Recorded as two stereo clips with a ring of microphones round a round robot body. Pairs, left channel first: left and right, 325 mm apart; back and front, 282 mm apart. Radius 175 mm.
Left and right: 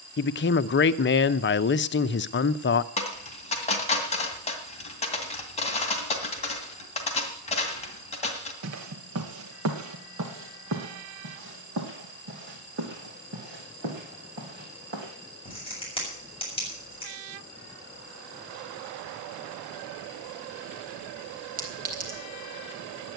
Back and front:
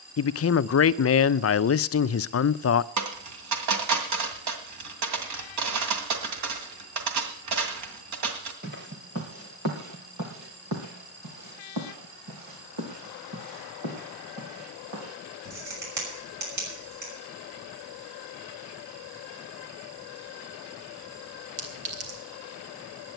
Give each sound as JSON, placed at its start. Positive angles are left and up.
{"t": 0.2, "sound": "a man speaking", "azimuth_deg": 145, "distance_m": 0.6}
{"t": 3.0, "sound": "a dropped coin", "azimuth_deg": 20, "distance_m": 2.0}
{"t": 8.6, "sound": "footsteps", "azimuth_deg": -55, "distance_m": 1.4}
{"t": 15.4, "sound": "a crack", "azimuth_deg": 15, "distance_m": 6.0}
{"t": 21.6, "sound": "a clink", "azimuth_deg": -25, "distance_m": 2.5}